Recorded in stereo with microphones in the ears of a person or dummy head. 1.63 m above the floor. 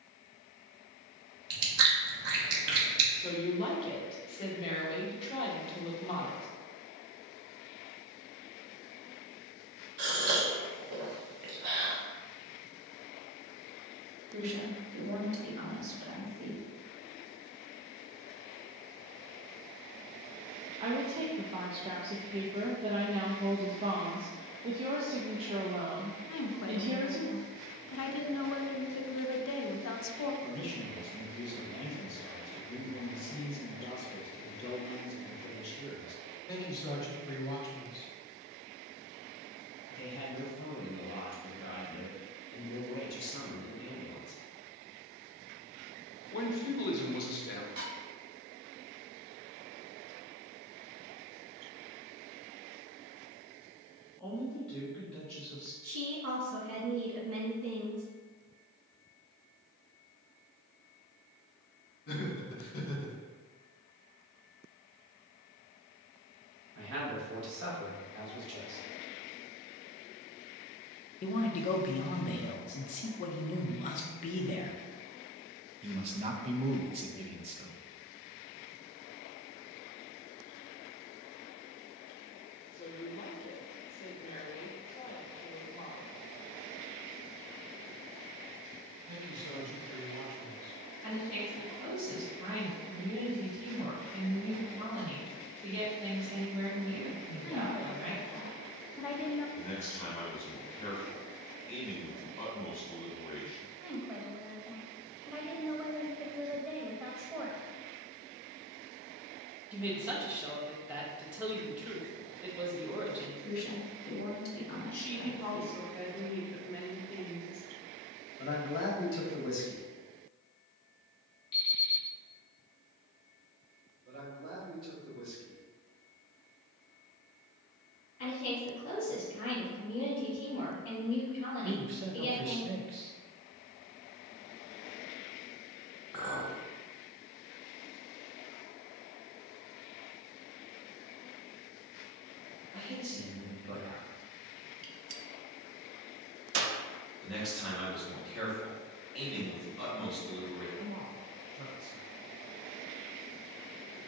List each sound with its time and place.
1.5 s chewing: 60° right (ahead or behind), 1.0 m
3.2 s a woman speaking: 25° left (ahead or behind), 1.2 m
10.0 s a gasp: 50° right (ahead or behind), 1.1 m
14.3 s a woman speaking: 40° right (ahead or behind), 1.4 m
20.8 s a woman speaking: 30° right (ahead or behind), 0.5 m
26.3 s a woman speaking: 75° left (ahead or behind), 0.6 m
30.4 s a man speaking: 40° left (ahead or behind), 1.9 m
36.5 s a man speaking: 20° left (ahead or behind), 1.4 m
39.9 s a man speaking: 45° left (ahead or behind), 1.6 m
46.3 s a man speaking: 50° left (ahead or behind), 0.9 m
47.8 s dishes clattering: 50° right (ahead or behind), 1.2 m
54.2 s a woman speaking: 5° left (ahead or behind), 1.1 m
55.8 s a woman speaking: 70° right (ahead or behind), 1.7 m
62.1 s laughter: 50° left (ahead or behind), 1.4 m
66.8 s a man speaking: 70° right (ahead or behind), 1.9 m
71.2 s a man speaking: 40° left (ahead or behind), 0.6 m
75.8 s a man speaking: 35° right (ahead or behind), 0.6 m
82.7 s a woman speaking: 35° left (ahead or behind), 0.7 m
89.1 s a man speaking: 50° right (ahead or behind), 1.4 m
91.0 s a woman speaking: 5° right (ahead or behind), 1.6 m
97.4 s a woman speaking: 15° left (ahead or behind), 0.5 m
99.6 s a man speaking: 35° left (ahead or behind), 0.9 m
103.8 s a woman speaking: centre (ahead or behind), 0.7 m
109.7 s a woman speaking: 10° right (ahead or behind), 1.0 m
113.5 s a woman speaking: 50° left (ahead or behind), 1.3 m
114.9 s a woman speaking: 10° left (ahead or behind), 1.6 m
118.4 s a man speaking: 50° left (ahead or behind), 0.8 m
121.5 s an alarm clock: 20° left (ahead or behind), 0.7 m
124.0 s a man speaking: 50° right (ahead or behind), 1.6 m
128.2 s a woman speaking: 50° left (ahead or behind), 1.3 m
131.6 s a man speaking: 45° right (ahead or behind), 0.5 m
136.1 s a clink: 20° left (ahead or behind), 0.8 m
142.7 s a man speaking: 40° right (ahead or behind), 1.7 m
144.8 s a gunshot: 65° right (ahead or behind), 0.6 m
147.2 s a man speaking: 5° right (ahead or behind), 1.5 m
150.8 s a man speaking: 60° right (ahead or behind), 0.6 m